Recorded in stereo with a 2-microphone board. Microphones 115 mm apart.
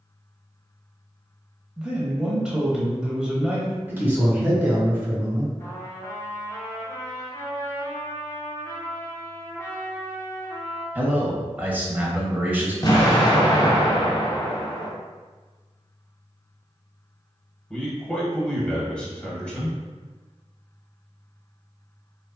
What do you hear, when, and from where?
1.8 s a man speaking: 5° right (ahead or behind), 0.9 m
3.9 s a man speaking: 20° right (ahead or behind), 1.4 m
5.6 s a trumpet: 30° left (ahead or behind), 1.8 m
10.9 s a man speaking: 15° right (ahead or behind), 0.9 m
12.8 s an explosion: 45° left (ahead or behind), 0.9 m
17.7 s a man speaking: 10° left (ahead or behind), 1.3 m